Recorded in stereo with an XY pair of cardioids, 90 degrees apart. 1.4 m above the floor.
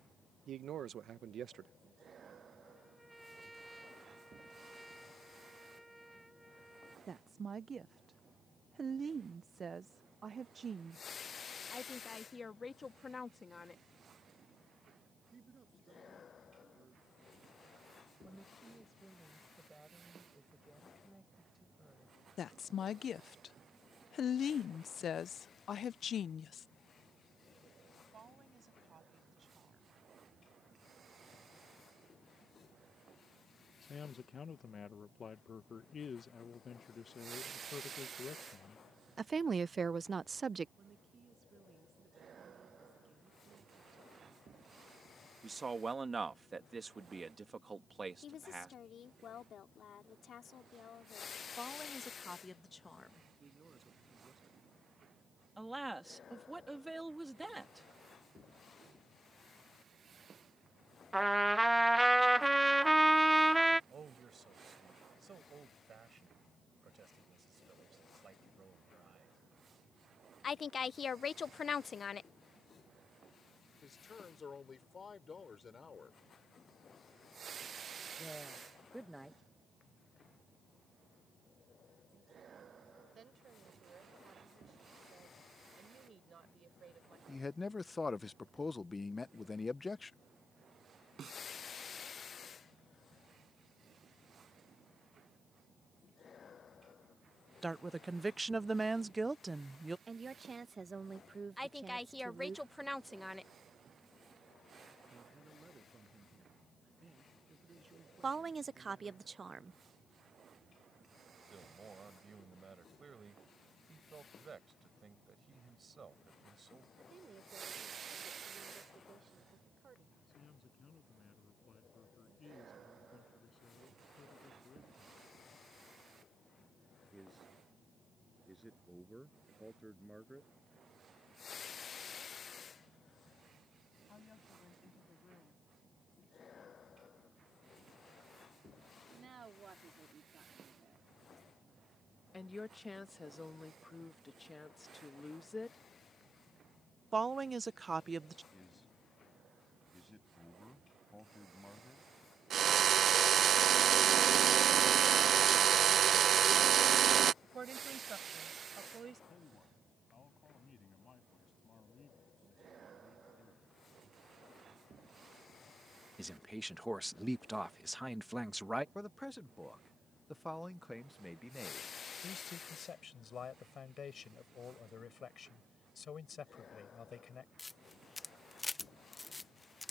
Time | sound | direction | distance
0.5 | a man speaking | 65° right | ?
2.8 | a trumpet | 5° right | ?
7.1 | a woman speaking | 45° right | ?
11.7 | a woman speaking | 40° left | ?
15.3 | a man speaking | 40° right | ?
18.2 | a woman speaking | 10° right | ?
22.4 | a woman speaking | 60° left | ?
28.1 | a woman speaking | 50° right | ?
33.8 | a man speaking | 50° left | ?
39.2 | a woman speaking | 40° right | ?
40.8 | a woman speaking | 50° right | ?
45.4 | a man speaking | 30° right | ?
48.2 | a woman speaking | 65° left | ?
51.6 | a woman speaking | 25° left | ?
53.4 | a man speaking | 35° right | ?
55.6 | a woman speaking | 10° right | ?
61.1 | a trumpet | 10° right | ?
63.9 | a man speaking | 50° right | ?
70.4 | a woman speaking | 50° left | ?
73.8 | a man speaking | 45° left | ?
78.2 | a woman speaking | 5° right | ?
83.2 | a woman speaking | 55° right | ?
87.3 | a man speaking | 30° left | ?
91.2 | a snare drum | 60° right | ?
97.6 | a woman speaking | 20° right | ?
100.1 | a woman speaking | 35° right | ?
101.6 | a woman speaking | 5° left | ?
105.1 | a man speaking | 35° right | ?
108.2 | a woman speaking | 35° right | ?
111.5 | a man speaking | 40° right | ?
117.0 | a woman speaking | 45° right | ?
120.3 | a man speaking | 50° left | ?
127.1 | a man speaking | 10° right | ?
134.1 | a woman speaking | 45° left | ?
139.1 | a woman speaking | 50° right | ?
142.3 | a woman speaking | 25° left | ?
147.1 | a woman speaking | 35° right | ?
148.5 | a man speaking | 15° left | ?
152.5 | a drill | 70° right | ?
157.4 | a woman speaking | 50° right | ?
159.3 | a man speaking | 50° left | ?
166.2 | a man speaking | 5° right | ?
168.9 | a man speaking | 5° left | ?
172.2 | a man speaking | 55° left | ?
177.6 | a camera shutter | 25° left | ?